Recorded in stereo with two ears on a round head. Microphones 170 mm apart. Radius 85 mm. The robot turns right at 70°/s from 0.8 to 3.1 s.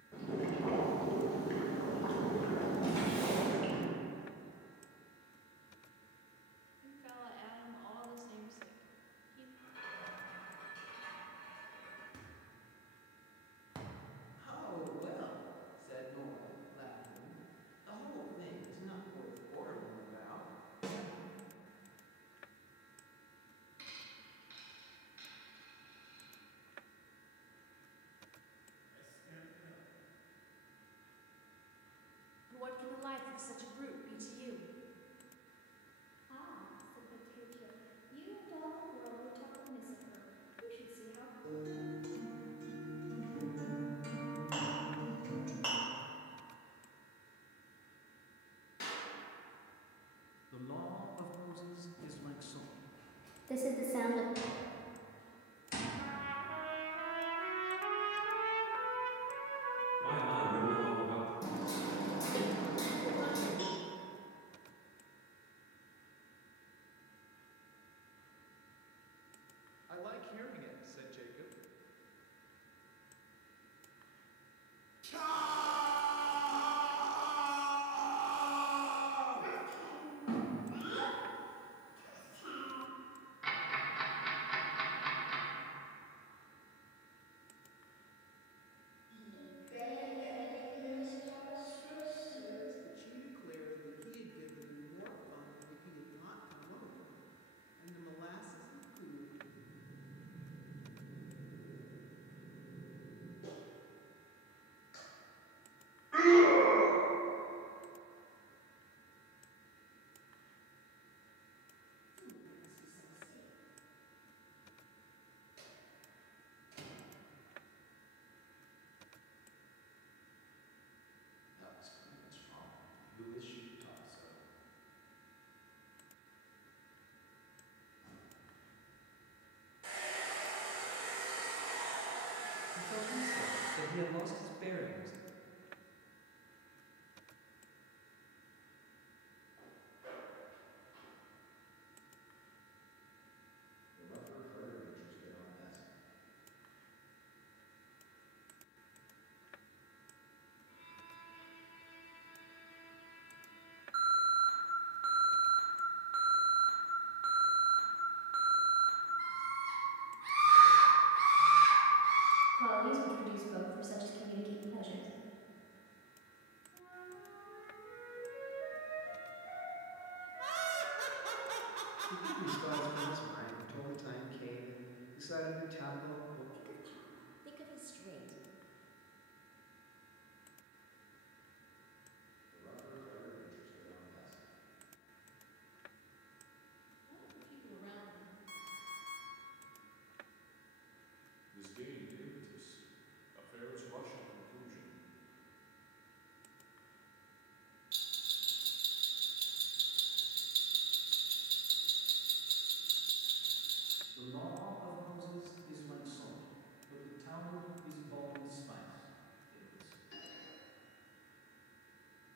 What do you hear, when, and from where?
0.1 s boiling: 15° left, 1.1 m; by 3.8 s 175° left, 1.1 m
2.8 s a drawer: 25° left (ahead or behind), 1.3 m; by 3.5 s 10° left (ahead or behind), 1.3 m
6.8 s a woman speaking: 85° right, 0.8 m
9.6 s a rattle: 25° left (ahead or behind), 1.5 m
12.1 s a thud: 25° right (ahead or behind), 0.8 m
14.4 s a woman speaking: 75° left (ahead or behind), 1.0 m
20.8 s a snare drum: centre (ahead or behind), 1.0 m
23.8 s a dropped coin: 10° right (ahead or behind), 1.5 m
28.9 s a man speaking: 65° right (ahead or behind), 1.1 m
32.5 s a woman speaking: 10° right (ahead or behind), 0.7 m
36.3 s a woman speaking: 30° left (ahead or behind), 0.9 m
41.4 s a guitar: 60° right (ahead or behind), 1.8 m
44.5 s a clink: 10° left (ahead or behind), 1.6 m
48.8 s a clap: 55° left (ahead or behind), 1.3 m
50.5 s a man speaking: 75° left (ahead or behind), 0.5 m
52.0 s typing on a keyboard: centre (ahead or behind), 0.7 m
54.4 s an alarm clock: 50° left (ahead or behind), 1.2 m
56.0 s a trumpet: 35° right (ahead or behind), 0.7 m
60.0 s a man speaking: 60° right (ahead or behind), 2 m
61.4 s hammering: 20° left (ahead or behind), 0.8 m
63.6 s a cowbell: 10° left (ahead or behind), 0.6 m
69.9 s a woman speaking: 55° right (ahead or behind), 0.6 m
75.0 s a scream: 90° right, 0.8 m
79.4 s a child speaking: 80° left, 1.5 m
83.4 s ticking: centre (ahead or behind), 0.9 m
89.1 s singing: 65° left (ahead or behind), 1.4 m
92.8 s a woman speaking: 60° left (ahead or behind), 0.7 m
99.3 s breathing: 25° left (ahead or behind), 0.9 m
103.4 s a clap: 55° left (ahead or behind), 1.2 m
106.1 s a scream: 5° left (ahead or behind), 2.0 m
112.1 s a woman speaking: 30° left (ahead or behind), 1.6 m
115.6 s a microwave: 55° right (ahead or behind), 0.9 m
121.5 s a man speaking: 80° left, 0.9 m
128.0 s a bird: 20° left (ahead or behind), 1.5 m
129.8 s a hair dryer: 25° right (ahead or behind), 1.2 m
132.8 s a man speaking: 60° right (ahead or behind), 1.0 m
139.6 s a zipper: 20° right (ahead or behind), 1.7 m
144.0 s a man speaking: 35° left (ahead or behind), 1.6 m
150.7 s a violin: 30° left (ahead or behind), 0.7 m
153.9 s an alarm: 25° right (ahead or behind), 0.9 m
159.2 s a scream: 55° right (ahead or behind), 1.3 m
162.5 s a woman speaking: 75° right (ahead or behind), 1.3 m
166.7 s a flute: 10° right (ahead or behind), 1.5 m
170.4 s laughter: 40° right (ahead or behind), 0.7 m
172.1 s a man speaking: 70° left (ahead or behind), 0.8 m
176.5 s a woman speaking: 25° right (ahead or behind), 0.8 m
182.5 s a man speaking: 20° right (ahead or behind), 2 m
187.1 s a woman speaking: 30° left (ahead or behind), 1.0 m
188.5 s an alarm clock: 30° right (ahead or behind), 1.0 m
191.5 s a man speaking: 15° right (ahead or behind), 1.0 m
197.9 s a bell: 50° right (ahead or behind), 0.6 m
204.2 s a man speaking: 60° right (ahead or behind), 2.0 m
210.1 s a bell: 60° left (ahead or behind), 0.9 m